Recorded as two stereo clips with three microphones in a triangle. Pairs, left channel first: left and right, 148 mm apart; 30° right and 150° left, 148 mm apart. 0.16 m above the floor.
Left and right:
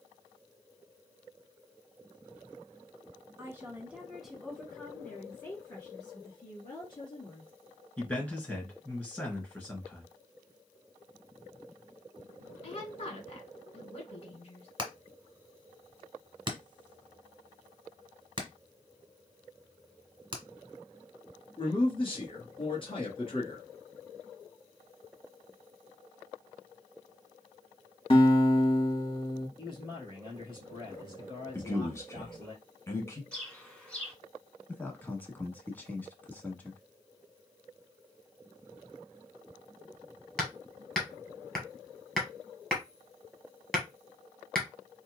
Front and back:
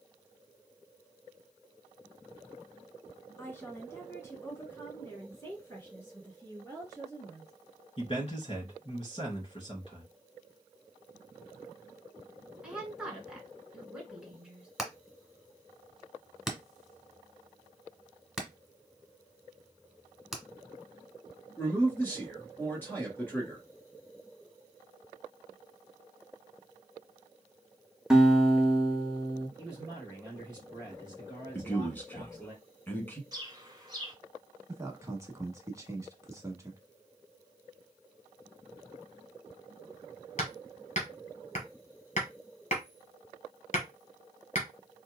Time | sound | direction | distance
3.4 | a woman speaking | 70° right | 1.2 m
8.0 | a man speaking | 10° left | 2.5 m
12.6 | a woman speaking | 70° left | 2 m
14.8 | hammering | 125° right | 1.3 m
21.6 | a man speaking | 45° left | 1.8 m
28.1 | a guitar | 65° left | 1.2 m
29.6 | a man speaking | 35° left | 3 m
31.5 | a man speaking | 35° left | 1.2 m
33.3 | a bird | 165° left | 1.4 m
34.7 | a man speaking | 145° left | 1.1 m
40.4 | hammering | 5° left | 1.7 m